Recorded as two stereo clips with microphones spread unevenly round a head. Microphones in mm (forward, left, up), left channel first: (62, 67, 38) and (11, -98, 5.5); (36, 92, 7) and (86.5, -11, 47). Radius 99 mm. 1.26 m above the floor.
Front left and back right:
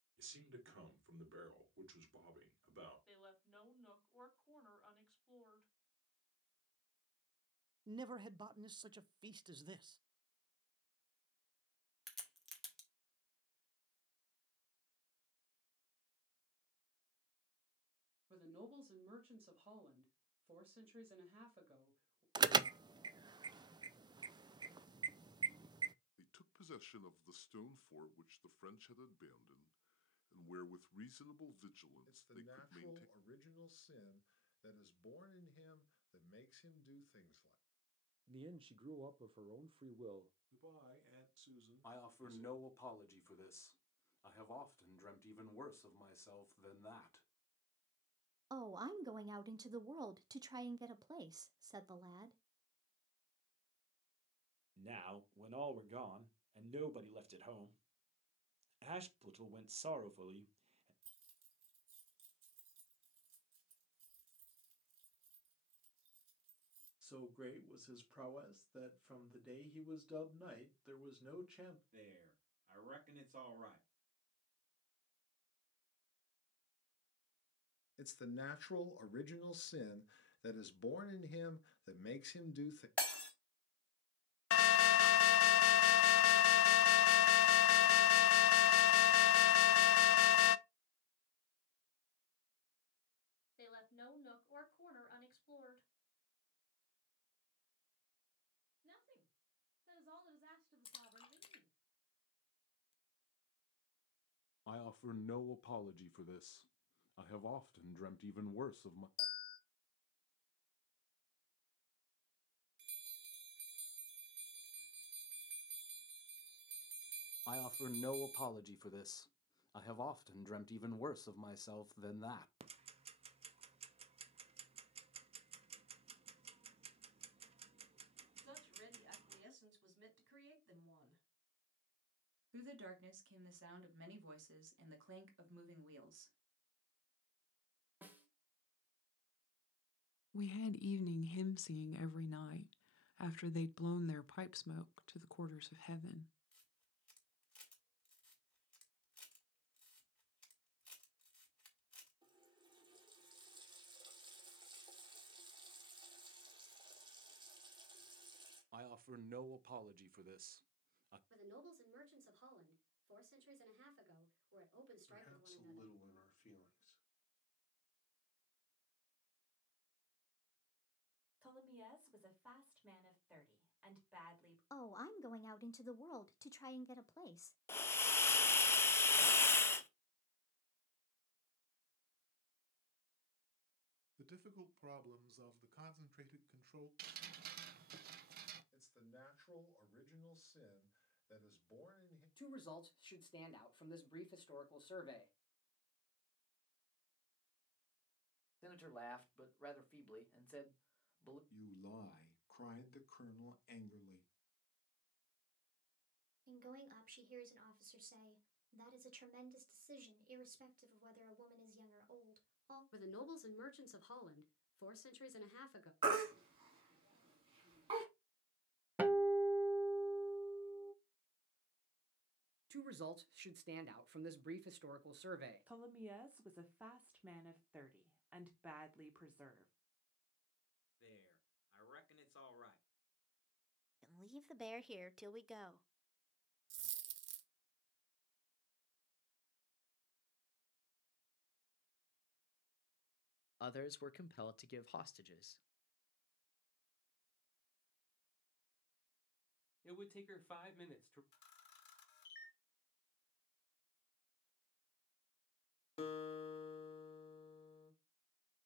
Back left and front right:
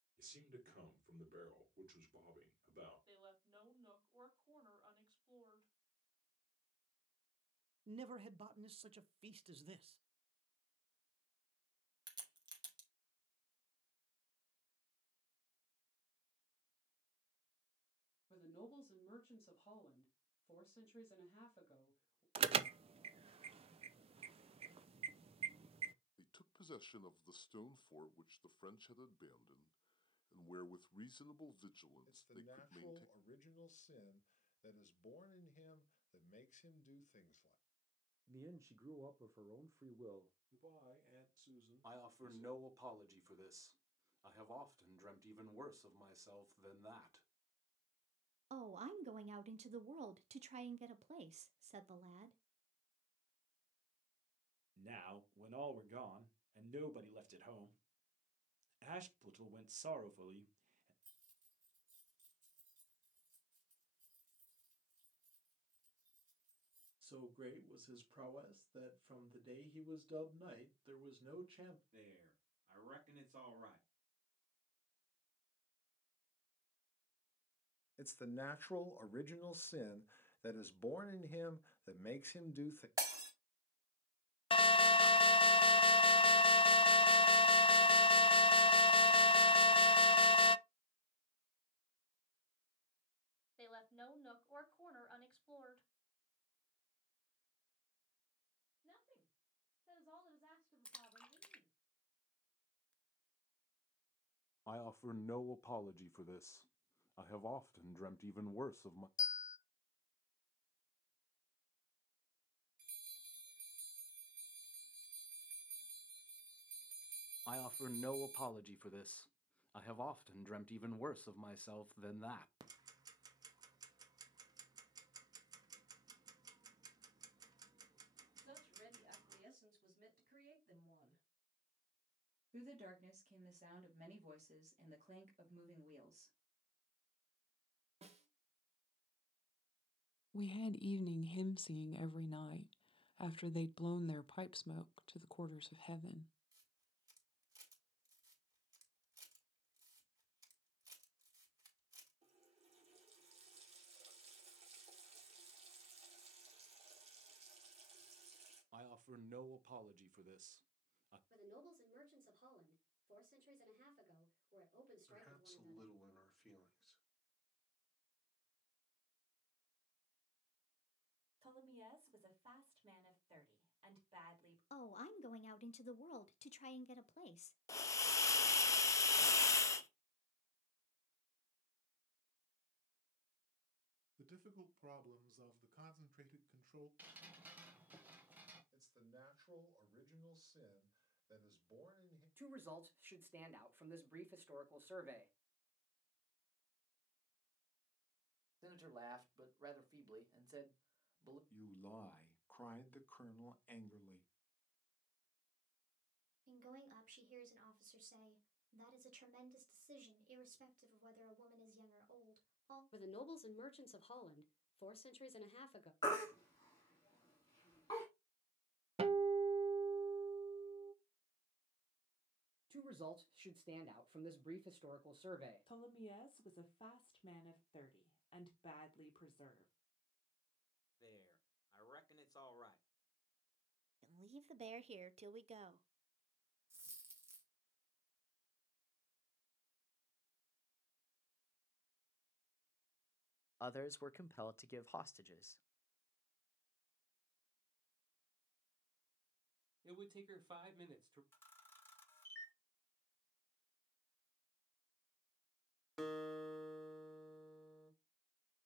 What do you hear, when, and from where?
0.2 s a man speaking: 105° right, 3.5 m
3.1 s a woman speaking: 15° right, 3.5 m
7.9 s a man speaking: 95° right, 0.5 m
12.1 s a crack: 15° right, 2.5 m
18.3 s a woman speaking: 170° right, 2.0 m
22.4 s an alarm: 95° right, 0.5 m
26.2 s a man speaking: 70° left, 0.7 m
32.1 s a man speaking: 105° left, 1.0 m
38.3 s a man speaking: 145° right, 0.7 m
40.5 s a man speaking: 105° right, 2 m
41.8 s a man speaking: straight ahead, 2.5 m
48.5 s a woman speaking: 70° right, 0.6 m
54.8 s a man speaking: 55° right, 1.2 m
61.0 s keys jangling: 110° right, 3.5 m
67.0 s a man speaking: 20° right, 2.5 m
71.9 s a man speaking: 65° right, 2.5 m
78.0 s a man speaking: 60° left, 1.1 m
83.0 s breaking glass: 10° right, 3.5 m
84.5 s an alarm: 75° left, 0.5 m
93.6 s a woman speaking: 40° left, 3 m
98.8 s a woman speaking: 150° right, 2.0 m
100.8 s a splash: 25° left, 1.0 m
104.7 s a man speaking: 70° left, 0.5 m
109.2 s a bell: 110° left, 1.4 m
112.8 s a bell: 95° right, 3.5 m
117.5 s a man speaking: 145° left, 0.6 m
122.6 s ticking: 50° right, 0.8 m
128.4 s a woman speaking: 100° right, 4 m
132.5 s a woman speaking: 120° right, 2.5 m
138.0 s a snare drum: 30° right, 1.6 m
140.3 s a woman speaking: 85° left, 0.6 m
146.5 s a camera shutter: 10° right, 3.5 m
152.2 s a running tap: 40° right, 2.5 m
158.7 s a man speaking: 65° right, 0.6 m
161.3 s a woman speaking: 105° right, 3.5 m
165.1 s a man speaking: 25° left, 2 m
171.4 s a woman speaking: 25° right, 3 m
174.7 s a woman speaking: 150° left, 0.6 m
177.7 s a hiss: 155° left, 0.6 m
184.2 s a man speaking: 85° right, 1.2 m
187.0 s dripping: 145° right, 0.5 m
188.7 s a man speaking: 5° right, 3.5 m
192.4 s a man speaking: 10° left, 2.5 m
198.6 s a man speaking: 10° right, 3 m
201.5 s a man speaking: 40° left, 1.6 m
206.5 s a woman speaking: 70° right, 3 m
212.9 s a woman speaking: 90° left, 1.1 m
216.0 s a baby crying: 170° right, 2 m
219.0 s a guitar: 25° right, 0.8 m
222.7 s a man speaking: 130° right, 1.0 m
225.7 s a woman speaking: 170° left, 1.0 m
231.0 s a man speaking: 60° left, 1.6 m
234.0 s a woman speaking: 25° right, 0.7 m
236.7 s a dropped coin: 115° right, 0.8 m
243.6 s a man speaking: 85° left, 0.6 m
249.8 s a man speaking: 10° right, 2.5 m
251.3 s a camera shutter: 50° left, 2 m
256.0 s a guitar: 20° left, 2.0 m